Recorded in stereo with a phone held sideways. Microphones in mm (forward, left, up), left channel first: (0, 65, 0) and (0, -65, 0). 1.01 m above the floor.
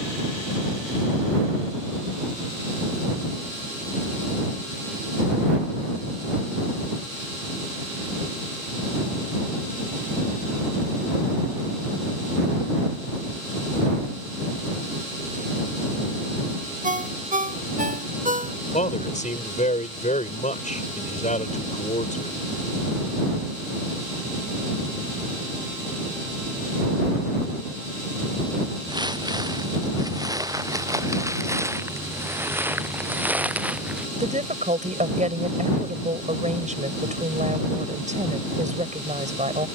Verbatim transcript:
Father had seemed very, very much in his attitude towards me. The difficulty of getting an equitable arrangement between landlord and tenant is recognized by all.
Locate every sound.
16.8 s a ringtone: 80° right
18.7 s a man speaking: 70° left (ahead or behind)
28.9 s footsteps: 35° right (ahead or behind); by 34.1 s 10° right (ahead or behind)
34.2 s a woman speaking: 65° right (ahead or behind)